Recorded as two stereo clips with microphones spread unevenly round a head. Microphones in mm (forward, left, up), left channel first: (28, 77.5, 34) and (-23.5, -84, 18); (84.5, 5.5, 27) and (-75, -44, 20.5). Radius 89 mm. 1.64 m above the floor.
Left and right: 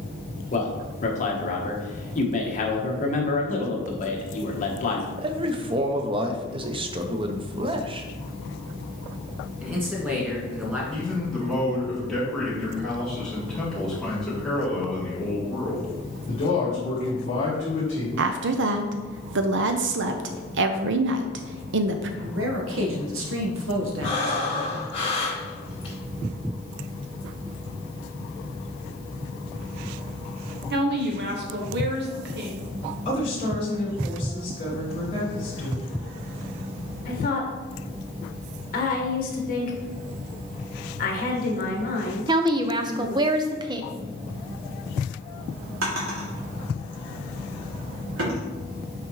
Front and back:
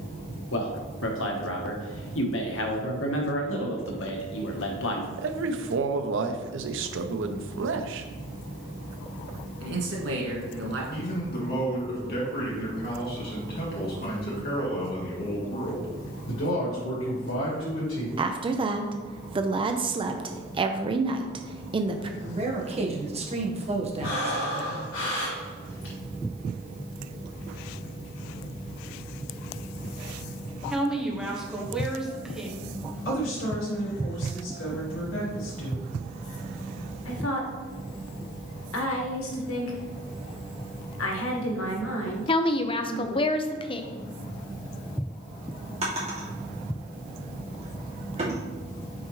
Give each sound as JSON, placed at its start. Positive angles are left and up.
{"t": 0.5, "sound": "a man speaking", "azimuth_deg": 25, "distance_m": 1.3}
{"t": 5.2, "sound": "a man speaking", "azimuth_deg": -170, "distance_m": 0.7}
{"t": 9.6, "sound": "a man speaking", "azimuth_deg": 170, "distance_m": 2.0}
{"t": 10.9, "sound": "a man speaking", "azimuth_deg": -15, "distance_m": 2.0}
{"t": 16.3, "sound": "a man speaking", "azimuth_deg": 20, "distance_m": 2.5}
{"t": 18.2, "sound": "a woman speaking", "azimuth_deg": -105, "distance_m": 0.6}
{"t": 22.2, "sound": "a man speaking", "azimuth_deg": -110, "distance_m": 1.4}
{"t": 24.0, "sound": "breathing", "azimuth_deg": 20, "distance_m": 3.0}
{"t": 30.7, "sound": "a woman speaking", "azimuth_deg": -75, "distance_m": 1.4}
{"t": 33.0, "sound": "a woman speaking", "azimuth_deg": 15, "distance_m": 3.0}
{"t": 37.0, "sound": "a woman speaking", "azimuth_deg": 30, "distance_m": 1.6}
{"t": 42.3, "sound": "a woman speaking", "azimuth_deg": -40, "distance_m": 0.6}
{"t": 45.8, "sound": "a drawer", "azimuth_deg": -110, "distance_m": 2.5}